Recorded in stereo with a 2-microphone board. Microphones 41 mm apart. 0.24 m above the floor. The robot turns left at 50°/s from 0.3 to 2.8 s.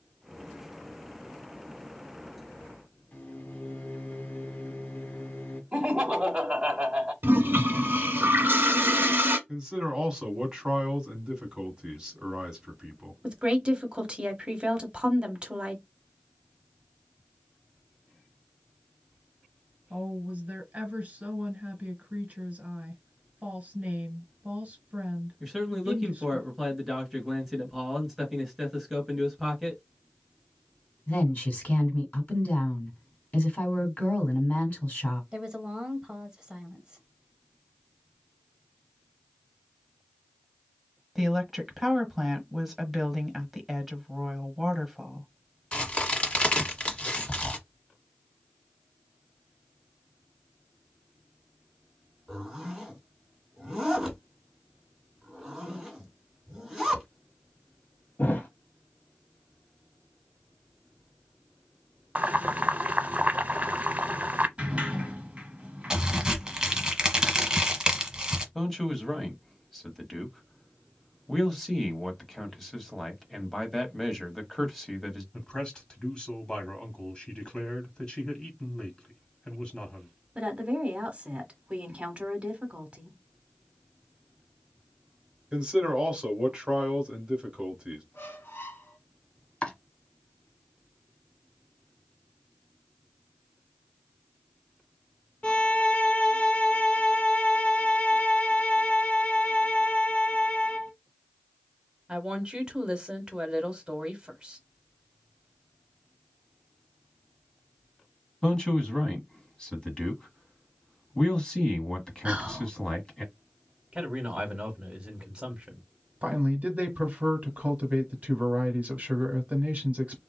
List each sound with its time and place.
3.1 s a microwave: 50° left (ahead or behind), 1.1 m
5.7 s laughter: 15° right (ahead or behind), 1.1 m
7.2 s a toilet flushing: 65° right (ahead or behind), 1.0 m
9.5 s a man speaking: 15° right (ahead or behind), 1.9 m
13.2 s a woman speaking: 25° right (ahead or behind), 1.1 m
19.9 s a woman speaking: 35° right (ahead or behind), 1.7 m
25.4 s a man speaking: 5° right (ahead or behind), 1.6 m
31.1 s a woman speaking: 50° left (ahead or behind), 1.6 m
35.3 s a woman speaking: 15° right (ahead or behind), 0.9 m
41.1 s a woman speaking: 5° right (ahead or behind), 1.0 m
45.7 s a crack: 25° left (ahead or behind), 1.0 m
52.3 s a zipper: 5° right (ahead or behind), 2 m
58.2 s a thud: 50° left (ahead or behind), 1.3 m
62.1 s boiling: 40° right (ahead or behind), 0.6 m
64.6 s a sliding door: 30° right (ahead or behind), 1.3 m
65.9 s a crack: 15° right (ahead or behind), 0.9 m
68.5 s a man speaking: 5° left (ahead or behind), 1.0 m
75.3 s a man speaking: 25° left (ahead or behind), 1.8 m
80.3 s a woman speaking: 30° right (ahead or behind), 1.1 m
85.5 s a man speaking: 20° right (ahead or behind), 1.4 m
88.1 s a squeak: 65° left (ahead or behind), 0.9 m
89.6 s chopping: 30° left (ahead or behind), 1.2 m
95.4 s a violin: 25° left (ahead or behind), 0.6 m
102.1 s a woman speaking: 20° right (ahead or behind), 1.1 m
108.4 s a man speaking: 20° left (ahead or behind), 1.6 m
112.2 s whispering: 25° right (ahead or behind), 1.8 m
113.9 s a man speaking: 20° right (ahead or behind), 1.1 m
116.2 s a man speaking: 40° right (ahead or behind), 1.2 m